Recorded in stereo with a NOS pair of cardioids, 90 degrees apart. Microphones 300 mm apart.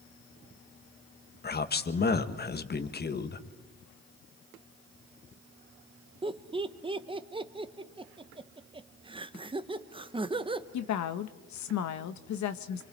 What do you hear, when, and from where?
1.4 s a man speaking: 30° left, 1.6 m
6.2 s laughter: 15° right, 1.3 m
10.7 s a woman speaking: 65° left, 1.1 m